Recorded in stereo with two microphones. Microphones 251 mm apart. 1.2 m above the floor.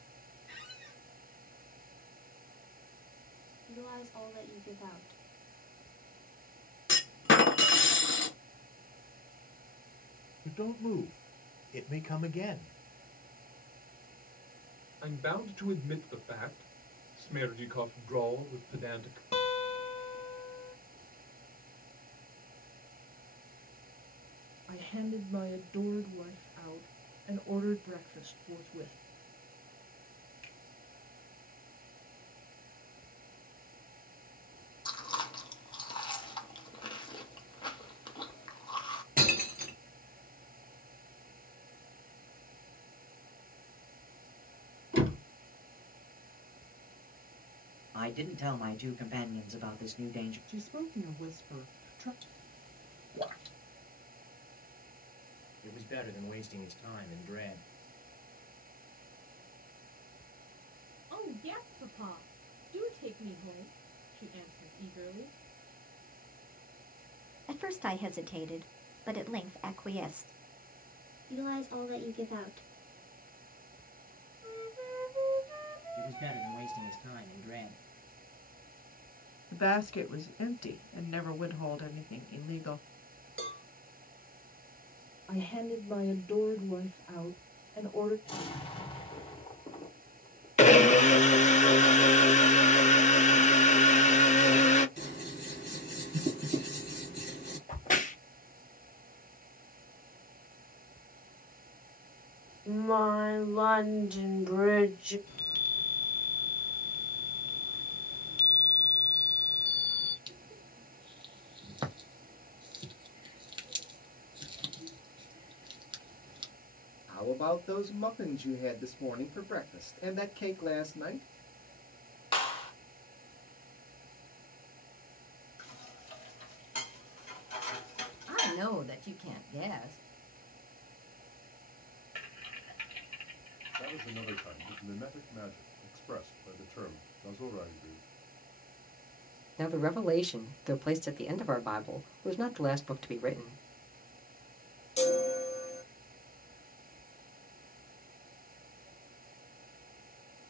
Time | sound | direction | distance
0.5 | a squeak | 45° right (ahead or behind) | 1.8 m
3.7 | a woman speaking | 15° left (ahead or behind) | 0.9 m
6.9 | a clunk | 50° left (ahead or behind) | 0.5 m
10.4 | a man speaking | 35° left (ahead or behind) | 0.7 m
15.0 | a man speaking | 50° right (ahead or behind) | 1.4 m
19.3 | a guitar | 25° left (ahead or behind) | 0.6 m
24.7 | a woman speaking | 55° right (ahead or behind) | 0.7 m
30.4 | a finger snap | 55° right (ahead or behind) | 1.5 m
34.9 | chewing | 20° left (ahead or behind) | 0.6 m
39.2 | breaking glass | 35° right (ahead or behind) | 0.8 m
44.9 | a door slam | 50° right (ahead or behind) | 1.5 m
47.9 | a man speaking | 35° right (ahead or behind) | 1.3 m
50.5 | a woman speaking | 45° right (ahead or behind) | 0.7 m
52.2 | a pop | 20° right (ahead or behind) | 0.9 m
55.6 | a man speaking | 40° left (ahead or behind) | 0.8 m
61.1 | a woman speaking | 55° right (ahead or behind) | 0.5 m
67.5 | a woman speaking | 5° right (ahead or behind) | 0.5 m
71.3 | a woman speaking | 55° right (ahead or behind) | 1.5 m
74.4 | a flute | 20° right (ahead or behind) | 1.5 m
76.0 | a man speaking | 45° right (ahead or behind) | 1.6 m
79.5 | a woman speaking | 85° left | 0.7 m
83.4 | a cowbell | 50° right (ahead or behind) | 0.8 m
85.3 | a woman speaking | 10° left (ahead or behind) | 0.9 m
88.2 | an explosion | 20° left (ahead or behind) | 0.8 m
90.6 | a blender | 30° left (ahead or behind) | 0.5 m
95.0 | scissors | 45° right (ahead or behind) | 1.6 m
97.7 | a crack | 30° left (ahead or behind) | 0.6 m
102.7 | singing | 5° right (ahead or behind) | 1.2 m
105.3 | a chime | 75° left (ahead or behind) | 0.5 m
110.3 | crushing | 20° right (ahead or behind) | 0.6 m
117.1 | a man speaking | 50° left (ahead or behind) | 0.9 m
122.3 | a clap | 20° left (ahead or behind) | 1.0 m
125.6 | dishes clattering | 25° left (ahead or behind) | 1.4 m
128.3 | a woman speaking | 65° right (ahead or behind) | 0.7 m
132.2 | typing on a keyboard | 80° right | 1.0 m
133.8 | a man speaking | 15° left (ahead or behind) | 1.0 m
139.6 | a man speaking | centre (ahead or behind) | 0.8 m
145.0 | a chime | 25° left (ahead or behind) | 0.5 m